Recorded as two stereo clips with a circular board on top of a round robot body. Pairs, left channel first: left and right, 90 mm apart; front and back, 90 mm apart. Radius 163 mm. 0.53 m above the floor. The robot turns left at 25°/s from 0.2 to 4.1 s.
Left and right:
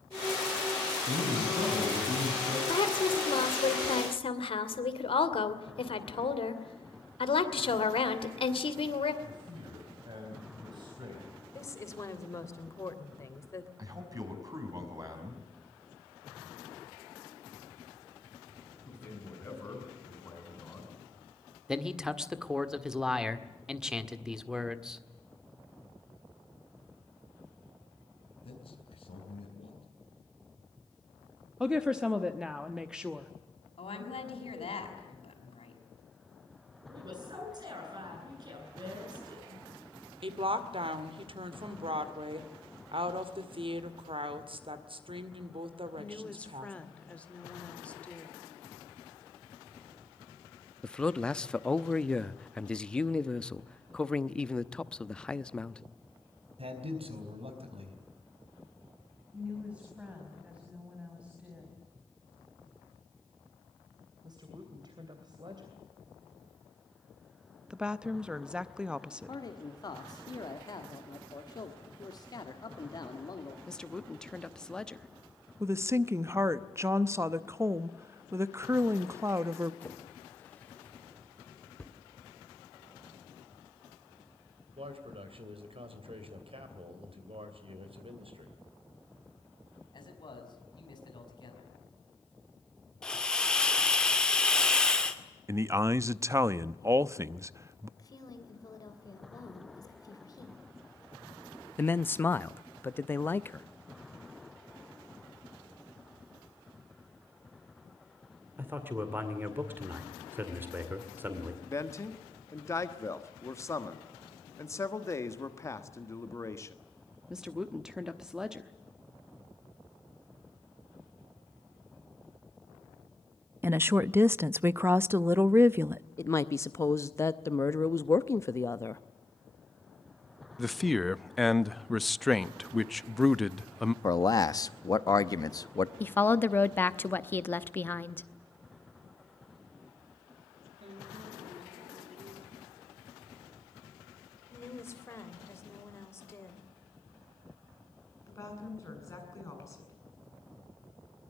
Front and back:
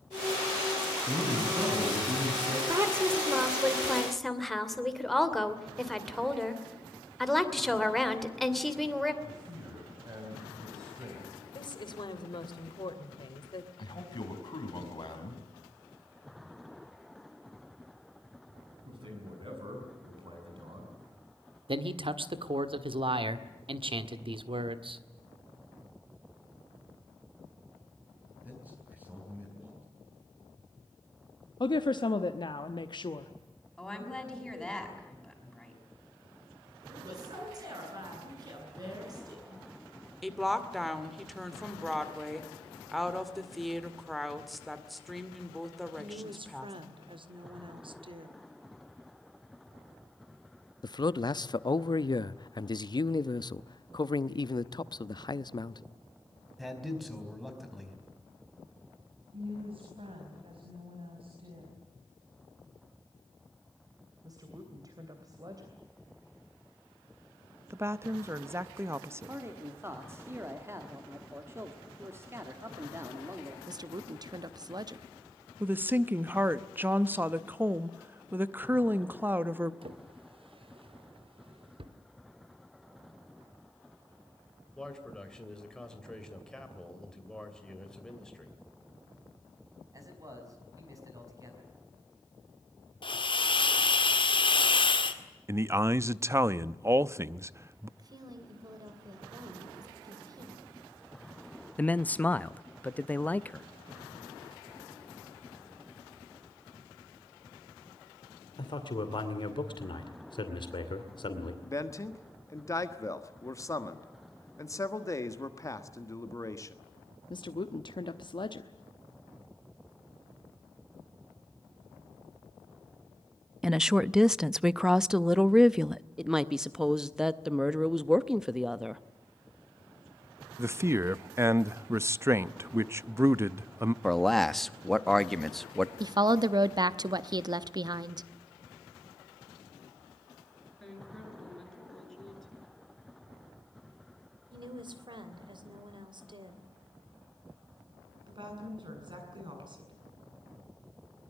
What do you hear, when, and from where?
1.1 s a man speaking: 110° right, 6 m; by 2.6 s 145° right, 6 m
2.7 s a woman speaking: 125° left, 3 m; by 9.1 s 90° left, 3 m
9.2 s a man speaking: 130° right, 5 m
11.5 s a woman speaking: 35° left, 3.5 m
13.8 s a man speaking: 40° right, 5.5 m
18.9 s a man speaking: 155° left, 8 m
21.7 s a man speaking: 175° right, 1.6 m
28.4 s a man speaking: 105° left, 7 m
31.6 s a woman speaking: 10° right, 1.3 m
33.8 s a woman speaking: 85° left, 6.5 m
36.9 s a woman speaking: 135° right, 10 m
40.2 s a woman speaking: 90° right, 2.5 m
46.0 s a woman speaking: 165° left, 2.0 m
50.8 s a man speaking: 10° left, 0.9 m
56.6 s a man speaking: 90° right, 4.5 m
59.3 s a woman speaking: 170° right, 5.5 m
64.2 s a woman speaking: 130° right, 3 m
67.7 s a woman speaking: 160° right, 0.9 m
69.3 s a man speaking: 125° left, 2 m
73.7 s a woman speaking: 170° left, 1.3 m
75.6 s a woman speaking: 125° right, 1.2 m
79.8 s a drawer: 165° left, 1.3 m
84.8 s a man speaking: 80° right, 3 m
89.9 s a man speaking: 130° left, 5.5 m
93.0 s a hiss: 10° left, 2.5 m
95.5 s a man speaking: 135° right, 0.8 m
98.0 s a woman speaking: 135° left, 3.5 m
101.8 s a man speaking: 55° left, 0.7 m
108.6 s a man speaking: 25° right, 2.5 m
111.6 s a man speaking: 40° left, 1.7 m
117.3 s a woman speaking: 10° right, 1.2 m
123.6 s a woman speaking: 105° right, 0.7 m
126.2 s a woman speaking: 105° left, 0.8 m
130.6 s a man speaking: straight behind, 0.7 m
134.0 s a man speaking: 85° left, 1.0 m
136.0 s a woman speaking: 155° left, 0.9 m
140.8 s a woman speaking: 85° right, 8 m
144.5 s a woman speaking: 150° left, 3 m
148.3 s a woman speaking: 145° left, 8 m